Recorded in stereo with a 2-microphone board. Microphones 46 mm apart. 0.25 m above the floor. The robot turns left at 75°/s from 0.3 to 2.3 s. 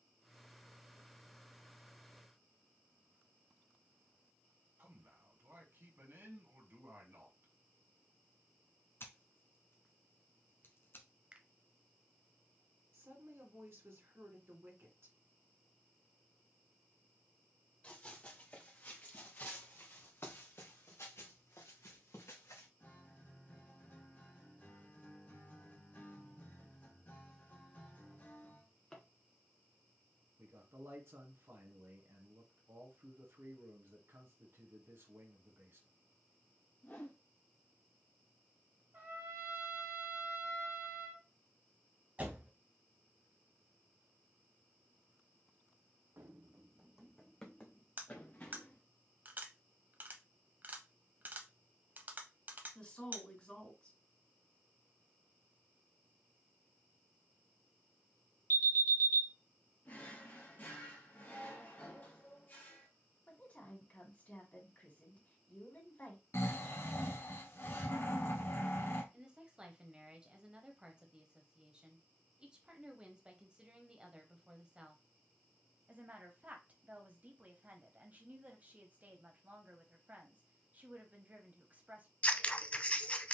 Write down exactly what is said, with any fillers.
Come now, do I keep an inn or do I not? Suddenly a voice was heard at the wicket. We got the lights on finally and looked all through the three rooms that constituted this wing of the basement. The soul exalts. When the time comes to have them christened, you'll invite In the sex life in marriage, as in other parts of the association, each partner wins by considering the other before the self. As a matter of fact, Belle was deeply offended, and she knew that if she had stayed much longer with her friends, she would have been driven to express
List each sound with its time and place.
4.8 s a man speaking: 55° right (ahead or behind), 1.8 m
9.0 s scissors: 50° left (ahead or behind), 1.1 m
11.3 s a finger snap: 20° right (ahead or behind), 0.7 m
12.9 s a woman speaking: 65° right (ahead or behind), 2.5 m
17.8 s running footsteps: 25° left (ahead or behind), 2.5 m; by 22.7 s 80° left, 1.8 m
22.8 s a guitar: 40° left (ahead or behind), 1.7 m
28.4 s a drawer: 20° left (ahead or behind), 1.3 m
30.4 s a man speaking: 60° right (ahead or behind), 1.7 m
36.8 s a whoosh: 40° left (ahead or behind), 2 m
38.9 s a trumpet: 50° right (ahead or behind), 3 m
42.2 s a door slam: 30° right (ahead or behind), 1.5 m
46.2 s running footsteps: 60° right (ahead or behind), 0.9 m; by 48.8 s 40° left (ahead or behind), 2.5 m
48.0 s cutlery clinking: 35° right (ahead or behind), 0.7 m
52.8 s a woman speaking: 20° left (ahead or behind), 3 m
58.5 s an alarm: 45° left (ahead or behind), 0.9 m
59.9 s a drawer: 45° left (ahead or behind), 2 m
63.3 s a woman speaking: 35° left (ahead or behind), 2 m
66.3 s snoring: 60° left (ahead or behind), 1.4 m
69.1 s a woman speaking: 20° right (ahead or behind), 0.9 m
75.9 s a woman speaking: 35° right (ahead or behind), 1.0 m
82.2 s scissors: 30° left (ahead or behind), 0.5 m